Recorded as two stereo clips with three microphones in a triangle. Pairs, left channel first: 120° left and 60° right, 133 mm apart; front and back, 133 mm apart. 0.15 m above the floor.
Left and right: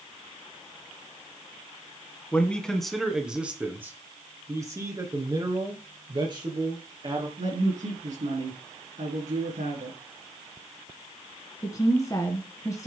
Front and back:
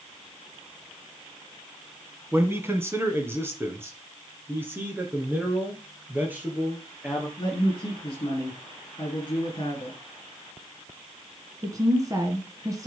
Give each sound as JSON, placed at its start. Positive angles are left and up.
{"t": 2.3, "sound": "a man speaking", "azimuth_deg": 170, "distance_m": 1.6}
{"t": 7.4, "sound": "a man speaking", "azimuth_deg": -50, "distance_m": 5.5}
{"t": 11.6, "sound": "a woman speaking", "azimuth_deg": 150, "distance_m": 1.7}